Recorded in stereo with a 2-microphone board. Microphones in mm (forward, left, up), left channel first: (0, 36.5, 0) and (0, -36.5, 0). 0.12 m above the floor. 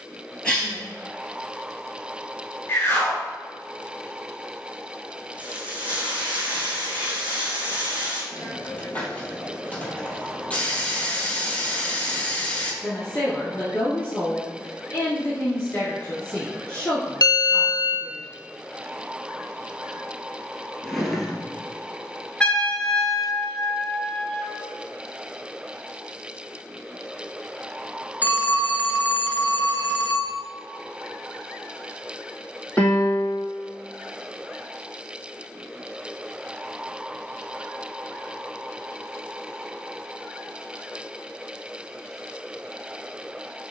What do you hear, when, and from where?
0.4 s a cough: 10° left (ahead or behind), 1.9 m
2.7 s a whoosh: 30° left (ahead or behind), 1.8 m
5.4 s frying: 20° right (ahead or behind), 1.3 m
8.3 s a hiss: 20° left (ahead or behind), 1.1 m
12.8 s a woman speaking: 20° left (ahead or behind), 1.5 m
17.2 s a bell: 60° left (ahead or behind), 0.6 m
20.8 s a drawer: centre (ahead or behind), 0.9 m
22.4 s a trumpet: 15° left (ahead or behind), 0.6 m
28.2 s a phone ringing: 25° left (ahead or behind), 0.7 m
32.8 s a piano: 20° left (ahead or behind), 1.7 m